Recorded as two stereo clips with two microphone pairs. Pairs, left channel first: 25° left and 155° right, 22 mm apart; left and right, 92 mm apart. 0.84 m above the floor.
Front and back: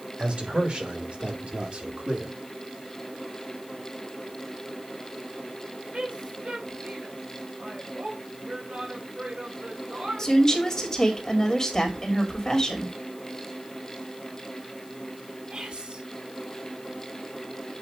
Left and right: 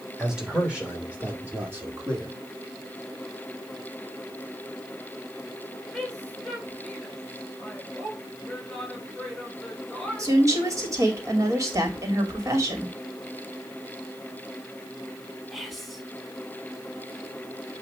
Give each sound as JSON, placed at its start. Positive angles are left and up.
{"t": 0.2, "sound": "a man speaking", "azimuth_deg": -175, "distance_m": 3.5}
{"t": 5.9, "sound": "a woman speaking", "azimuth_deg": 175, "distance_m": 4.0}
{"t": 10.2, "sound": "a woman speaking", "azimuth_deg": -40, "distance_m": 2.5}
{"t": 15.5, "sound": "whispering", "azimuth_deg": 180, "distance_m": 1.5}